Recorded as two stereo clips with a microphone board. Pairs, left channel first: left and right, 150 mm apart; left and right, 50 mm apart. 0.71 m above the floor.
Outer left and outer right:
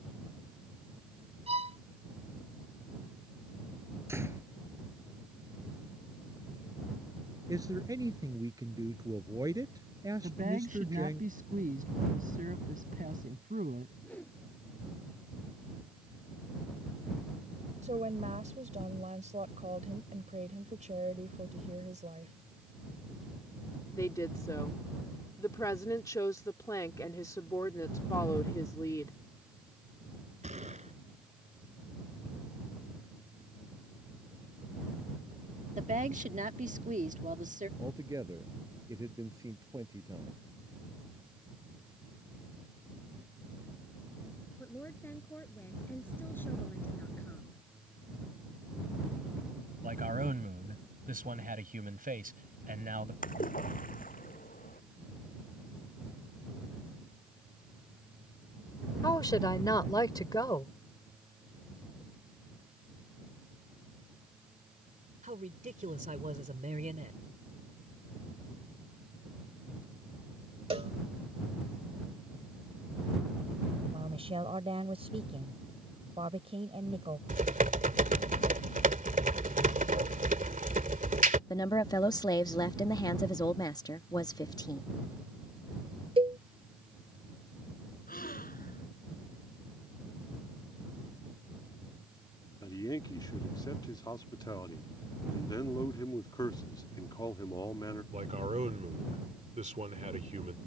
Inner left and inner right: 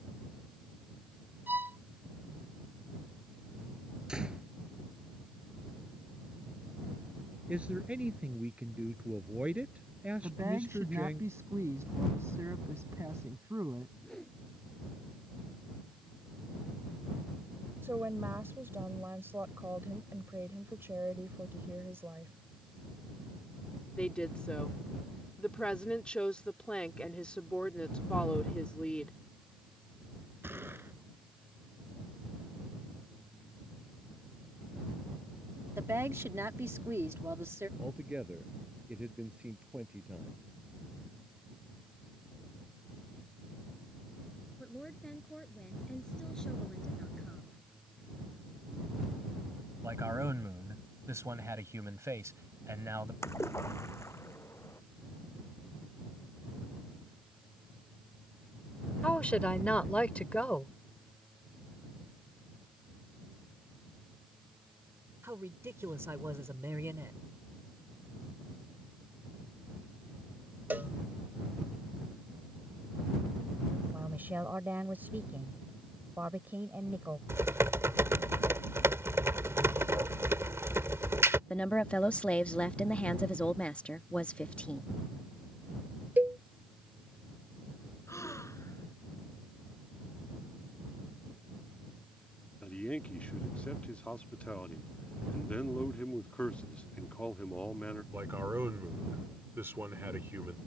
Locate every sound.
1.5 s a violin: 40° right (ahead or behind)
4.1 s a door slam: 15° right (ahead or behind)
7.5 s a man speaking: 25° right (ahead or behind)
10.2 s a woman speaking: 65° right (ahead or behind)
14.0 s a whoosh: 10° left (ahead or behind)
17.8 s a woman speaking: 55° right (ahead or behind)
24.0 s a woman speaking: 25° left (ahead or behind)
30.4 s a gunshot: 50° right (ahead or behind)
35.8 s a woman speaking: 55° right (ahead or behind)
37.8 s a man speaking: 25° right (ahead or behind)
44.6 s a woman speaking: 15° left (ahead or behind)
49.8 s a man speaking: 70° right (ahead or behind)
53.2 s a splash: 65° left (ahead or behind)
59.0 s a woman speaking: 25° left (ahead or behind)
65.2 s a man speaking: 60° right (ahead or behind)
70.7 s a cowbell: 40° right (ahead or behind)
73.9 s a woman speaking: 40° right (ahead or behind)
77.3 s typing on a keyboard: 60° right (ahead or behind)
81.5 s a woman speaking: 25° left (ahead or behind)
86.2 s a cowbell: 40° right (ahead or behind)
88.1 s a gasp: 80° left
92.6 s a man speaking: 25° left (ahead or behind)
98.1 s a man speaking: 50° right (ahead or behind)